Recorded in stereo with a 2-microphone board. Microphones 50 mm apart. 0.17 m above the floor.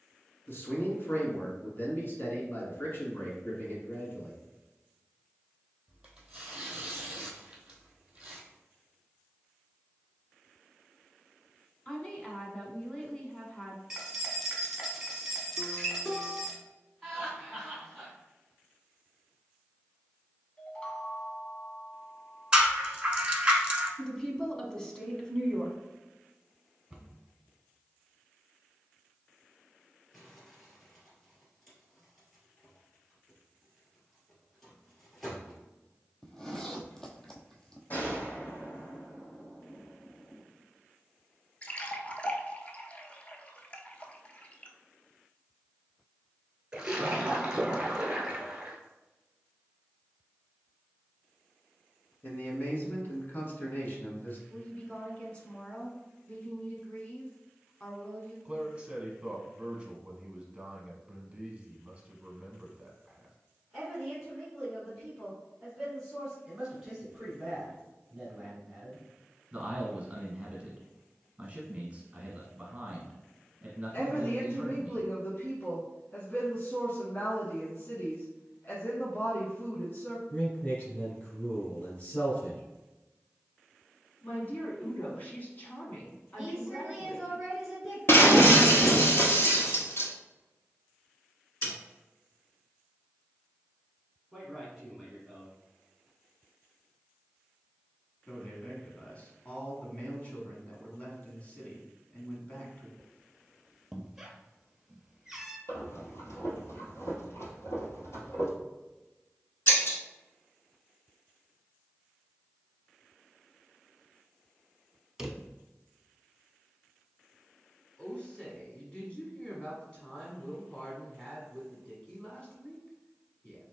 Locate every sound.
0.5 s a man speaking: 45° left (ahead or behind), 1.6 m
5.9 s tearing paper: 25° right (ahead or behind), 1.2 m
11.8 s a woman speaking: 15° left (ahead or behind), 1.2 m
13.9 s keys jangling: 10° right (ahead or behind), 1.1 m
15.6 s a guitar: 35° left (ahead or behind), 1.0 m
17.0 s laughter: 5° left (ahead or behind), 1.6 m
20.6 s a chime: 20° left (ahead or behind), 0.6 m
22.5 s a rattle: 20° right (ahead or behind), 0.9 m
24.0 s a woman speaking: 15° left (ahead or behind), 1.0 m
26.9 s a cupboard door: 15° right (ahead or behind), 1.3 m
30.1 s crumpling: 5° left (ahead or behind), 2 m
36.2 s a zipper: 10° left (ahead or behind), 0.9 m
37.9 s a gunshot: 30° left (ahead or behind), 1.5 m
41.6 s a splash: 30° left (ahead or behind), 0.6 m
46.7 s a splash: 20° right (ahead or behind), 1.1 m
52.2 s a man speaking: 40° left (ahead or behind), 1.5 m
54.5 s a woman speaking: 25° left (ahead or behind), 1.7 m
58.5 s a man speaking: 25° right (ahead or behind), 1.1 m
63.7 s a woman speaking: centre (ahead or behind), 1.9 m
66.5 s a man speaking: 10° right (ahead or behind), 1.5 m
69.5 s a man speaking: 25° right (ahead or behind), 1.3 m
73.9 s a woman speaking: 40° left (ahead or behind), 1.4 m
80.3 s a man speaking: 30° left (ahead or behind), 1.6 m
84.2 s a woman speaking: 35° left (ahead or behind), 1.9 m
86.4 s a woman speaking: 10° right (ahead or behind), 1.8 m
88.1 s breaking glass: 60° left (ahead or behind), 1.1 m
91.6 s a snare drum: 40° left (ahead or behind), 1.3 m
94.3 s a man speaking: centre (ahead or behind), 1.3 m
98.3 s a man speaking: 30° left (ahead or behind), 1.4 m
103.0 s a squeak: 10° right (ahead or behind), 0.8 m
105.7 s breathing: 75° left (ahead or behind), 1.9 m
109.7 s breaking glass: 55° left (ahead or behind), 1.0 m
115.2 s a drawer: 10° right (ahead or behind), 0.5 m
118.0 s a woman speaking: 25° left (ahead or behind), 1.7 m